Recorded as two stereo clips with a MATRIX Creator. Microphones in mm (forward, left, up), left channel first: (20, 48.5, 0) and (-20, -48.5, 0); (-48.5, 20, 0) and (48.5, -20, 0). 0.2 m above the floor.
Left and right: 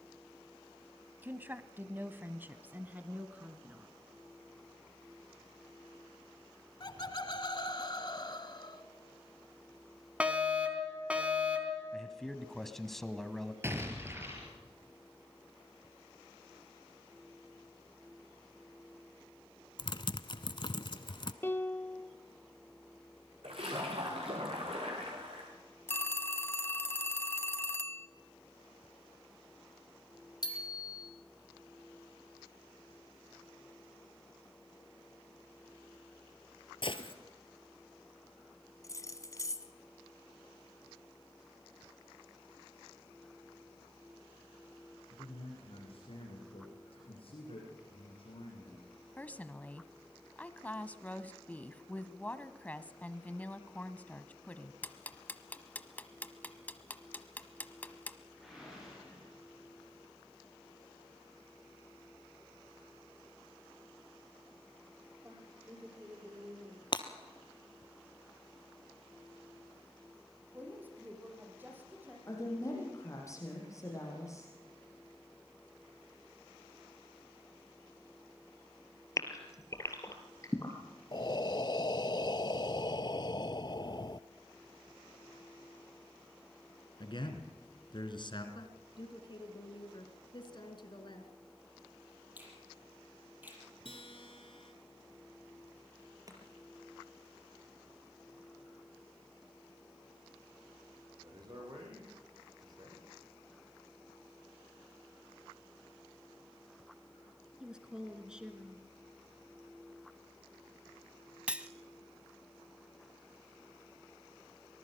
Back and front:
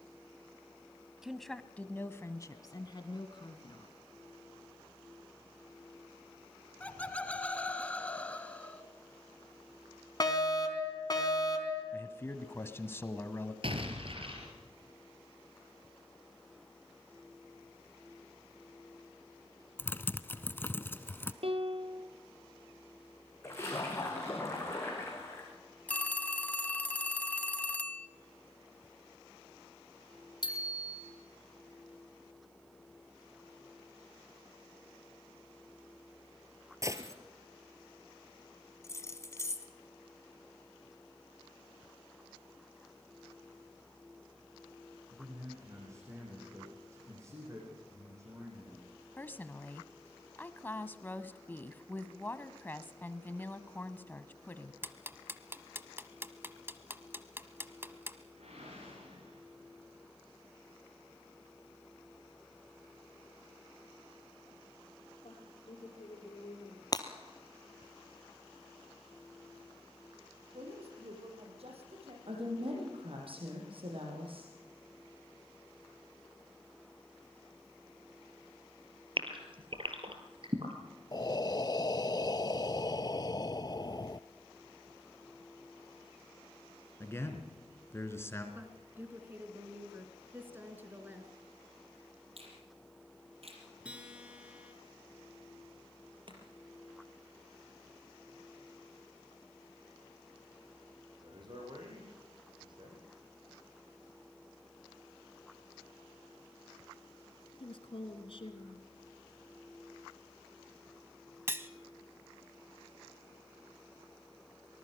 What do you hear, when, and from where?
1.2 s a woman speaking: 95° right, 1.0 m; by 4.0 s 175° left, 1.9 m
6.8 s laughter: 85° left, 1.5 m
10.2 s a fire alarm: 175° left, 3 m
11.9 s a man speaking: 150° left, 1.2 m
13.6 s an explosion: 50° right, 3.5 m
19.8 s typing on a keyboard: 90° left, 0.8 m
21.4 s a piano: straight ahead, 1.5 m
23.4 s a splash: 140° right, 7 m
25.9 s a phone ringing: 100° left, 0.6 m
30.4 s a bicycle bell: 115° left, 4.5 m
36.8 s a gunshot: 35° left, 1.4 m
38.8 s keys jangling: 110° left, 1.1 m
45.1 s a man speaking: 40° left, 7.5 m
49.2 s a woman speaking: 120° left, 1.1 m
54.8 s ticking: 15° left, 1.1 m
58.4 s a whoosh: 25° right, 10 m
65.2 s a woman speaking: straight behind, 6.5 m
66.9 s breaking glass: 105° left, 1.5 m
70.5 s a woman speaking: 40° right, 7.5 m
72.3 s a woman speaking: 10° left, 6 m
79.2 s a gasp: 10° left, 2.5 m
81.1 s breathing: 110° left, 0.6 m
87.0 s a man speaking: 95° left, 3 m
88.5 s a woman speaking: 45° left, 2.5 m
92.4 s a finger snap: 40° right, 6 m
93.8 s a guitar: 55° left, 3.5 m
96.3 s chopping: 60° right, 4 m
101.2 s a man speaking: 65° right, 7.5 m
107.6 s a woman speaking: 165° left, 2 m
111.5 s cutlery clinking: 50° right, 0.7 m